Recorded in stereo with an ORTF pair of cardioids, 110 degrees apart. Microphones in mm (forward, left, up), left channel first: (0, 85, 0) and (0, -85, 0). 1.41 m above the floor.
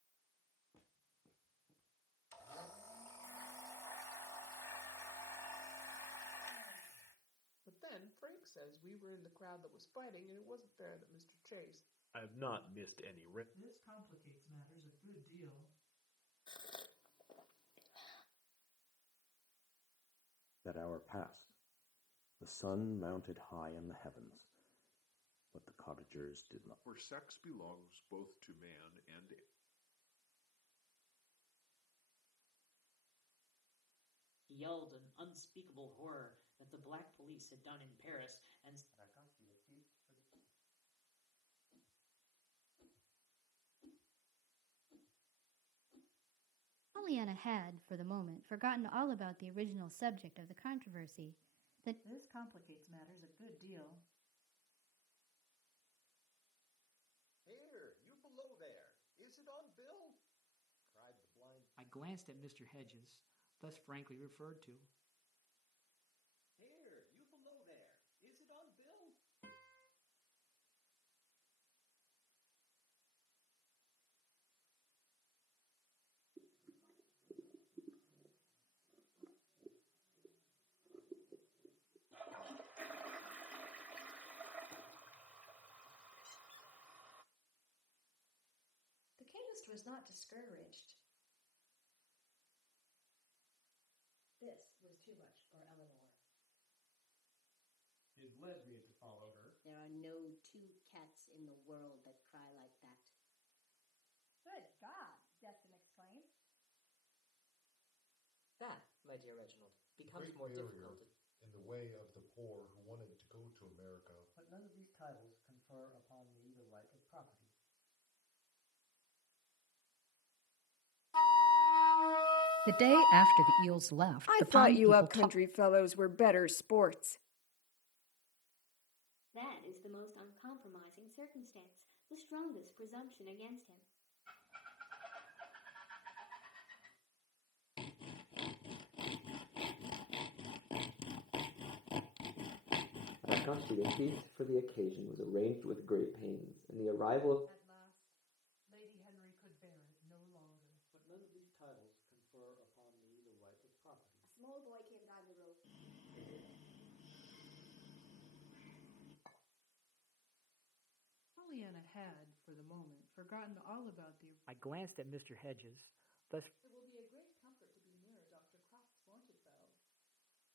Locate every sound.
0.7 s footsteps: 15° left, 6 m
2.3 s a blender: 15° left, 2 m
7.7 s a woman speaking: 20° left, 2.5 m
12.1 s a man speaking: 10° left, 1.1 m
13.5 s a woman speaking: 20° left, 8 m
16.5 s a gasp: 25° left, 1.1 m
20.6 s a man speaking: 20° left, 0.6 m
26.9 s a man speaking: 55° left, 1.5 m
34.5 s a man speaking: 40° left, 3 m
38.9 s a man speaking: 25° left, 8.5 m
40.3 s a whoosh: 35° left, 3.5 m
47.0 s a woman speaking: 50° right, 0.6 m
52.0 s a woman speaking: 10° left, 2.5 m
57.5 s a man speaking: 20° left, 2.5 m
61.8 s a man speaking: straight ahead, 1.9 m
66.6 s a man speaking: 45° left, 2.5 m
69.4 s a guitar: 10° left, 2 m
76.4 s boiling: 10° right, 1.5 m
82.1 s a toilet flushing: 5° right, 0.9 m
86.2 s a squeak: 10° left, 7.5 m
89.2 s a woman speaking: 65° left, 4 m
94.4 s a woman speaking: 60° left, 5 m
98.2 s a man speaking: 20° left, 5.5 m
99.6 s a woman speaking: 70° left, 2.5 m
104.5 s a woman speaking: 10° left, 2.5 m
108.6 s a man speaking: 30° left, 2.5 m
110.1 s a man speaking: 35° left, 6 m
114.4 s a man speaking: 25° left, 7 m
121.1 s a flute: 30° left, 0.5 m
122.7 s a woman speaking: 60° right, 0.6 m
124.3 s a woman speaking: 50° left, 0.5 m
129.3 s a woman speaking: 40° left, 3 m
134.3 s a squeak: 5° left, 1.5 m
137.8 s sawing: 30° left, 0.9 m
143.2 s a man speaking: 30° left, 1.8 m
147.5 s a woman speaking: 30° left, 10 m
150.9 s a man speaking: 35° left, 3.5 m
154.2 s a woman speaking: 60° left, 4.5 m
155.6 s breathing: 45° left, 1.5 m
159.3 s a clink: 70° left, 2 m
161.4 s a woman speaking: 55° left, 1.8 m
164.5 s a man speaking: 10° right, 0.6 m
166.6 s a woman speaking: 25° left, 3 m